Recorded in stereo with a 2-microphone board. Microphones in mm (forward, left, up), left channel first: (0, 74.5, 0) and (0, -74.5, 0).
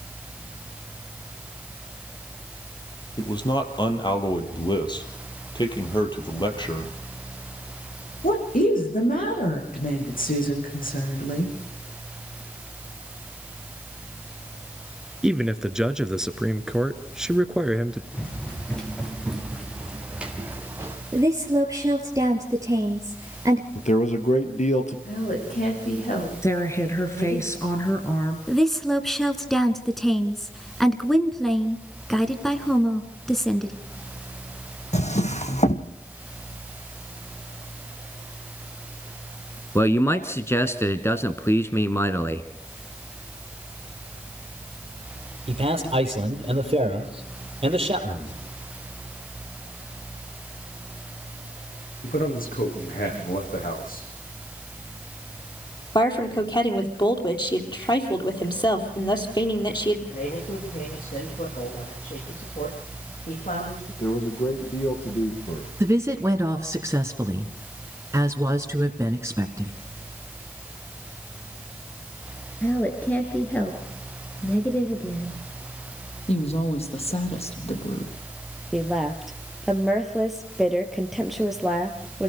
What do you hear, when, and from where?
3.2 s a man speaking: 30° left (ahead or behind), 3.5 m
8.2 s a woman speaking: 70° left (ahead or behind), 6.5 m
15.2 s a man speaking: 5° right (ahead or behind), 1.4 m
18.1 s running footsteps: 10° left (ahead or behind), 6.5 m; by 21.0 s 20° right (ahead or behind), 3 m
21.1 s a woman speaking: 20° right (ahead or behind), 2.5 m
23.8 s a man speaking: 55° left (ahead or behind), 2.5 m
25.1 s a woman speaking: 65° left (ahead or behind), 9 m
26.4 s a woman speaking: 20° left (ahead or behind), 2 m
28.5 s a woman speaking: centre (ahead or behind), 1.7 m
34.9 s a drawer: 50° left (ahead or behind), 1.5 m
39.8 s a man speaking: 15° left (ahead or behind), 1.1 m
45.5 s a man speaking: 40° right (ahead or behind), 4.5 m
52.0 s a man speaking: 70° left (ahead or behind), 6.5 m
56.0 s a woman speaking: 30° left (ahead or behind), 3.5 m
60.1 s a man speaking: 60° left (ahead or behind), 7.5 m
63.9 s a man speaking: 45° left (ahead or behind), 3.5 m
65.8 s a woman speaking: 20° right (ahead or behind), 1.5 m
72.6 s a woman speaking: 10° left (ahead or behind), 2 m
76.3 s a woman speaking: 45° left (ahead or behind), 4 m
78.7 s a woman speaking: centre (ahead or behind), 2.5 m